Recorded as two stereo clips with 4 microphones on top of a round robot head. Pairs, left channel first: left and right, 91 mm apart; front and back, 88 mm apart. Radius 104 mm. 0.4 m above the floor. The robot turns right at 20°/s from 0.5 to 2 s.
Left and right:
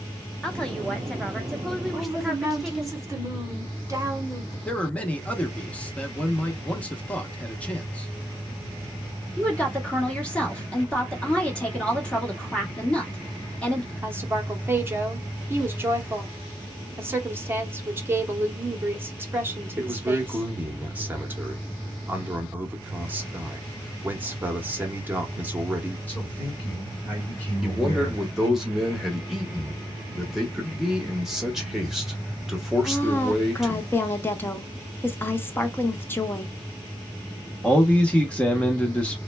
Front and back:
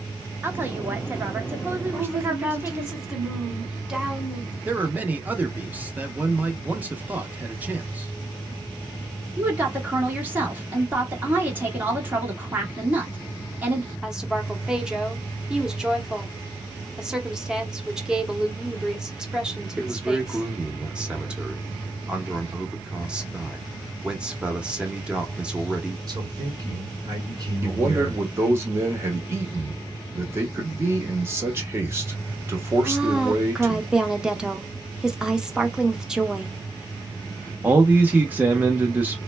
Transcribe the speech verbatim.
I'll tell you what, said Robert. Suppose we wish to have the mountains of the moon, down the... There are many other beasts that one might once have thought had a chance. You had got the Colonel yourself, and thought that I had taken all the trouble to crack the nut. And in... as to Barkilphedro, he was joyful, a circumstance which gave a lugubrious expression to his face. It was very gloomy in that cemetery, under an overcast sky, whence fell a semi-darkness already. So thinking, I became... He wondered what those men had eaten, that they could be in such haste to force ah, their way cried to... Benedetto, his eyes sparkling with joy. All these he examined and dis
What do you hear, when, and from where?
0.4 s a woman speaking: 155° left, 0.9 m; by 2.9 s 175° right, 0.9 m
1.9 s a woman speaking: 100° right, 1.3 m
4.7 s a man speaking: 140° left, 0.8 m
9.4 s a woman speaking: 145° left, 1.4 m
14.0 s a woman speaking: 105° right, 0.9 m
19.8 s a man speaking: 115° right, 0.9 m
26.1 s a man speaking: 160° left, 1.5 m
27.6 s a man speaking: 170° right, 1.1 m
32.8 s a woman speaking: 110° left, 0.8 m
37.6 s a man speaking: 145° left, 0.8 m